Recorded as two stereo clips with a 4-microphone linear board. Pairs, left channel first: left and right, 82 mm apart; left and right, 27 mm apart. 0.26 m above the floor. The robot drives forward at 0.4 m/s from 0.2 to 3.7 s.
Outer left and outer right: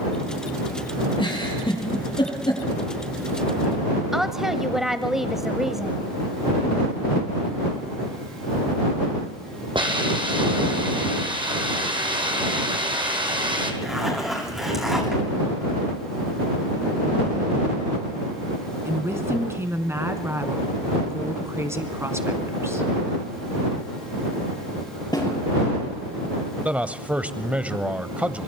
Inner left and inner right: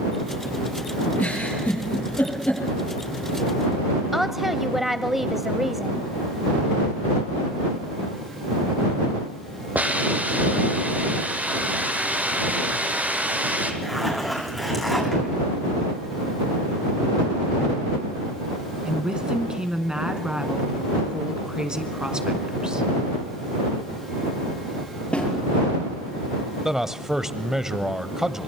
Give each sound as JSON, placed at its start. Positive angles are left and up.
{"t": 1.2, "sound": "a giggle", "side_deg": 80, "distance_m": 8.5}
{"t": 4.1, "sound": "a woman speaking", "side_deg": -5, "distance_m": 0.9}
{"t": 9.8, "sound": "a hiss", "side_deg": -85, "distance_m": 3.0}
{"t": 13.8, "sound": "a zipper", "side_deg": -5, "distance_m": 7.5}
{"t": 18.9, "sound": "a woman speaking", "side_deg": -35, "distance_m": 2.5}
{"t": 25.1, "sound": "a snare drum", "side_deg": 55, "distance_m": 6.5}
{"t": 26.6, "sound": "a man speaking", "side_deg": -15, "distance_m": 0.9}